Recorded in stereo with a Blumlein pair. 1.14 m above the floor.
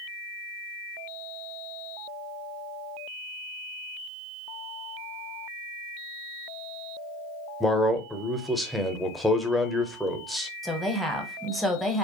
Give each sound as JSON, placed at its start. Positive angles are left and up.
{"t": 7.6, "sound": "a man speaking", "azimuth_deg": 0, "distance_m": 0.5}
{"t": 10.6, "sound": "a woman speaking", "azimuth_deg": -5, "distance_m": 0.7}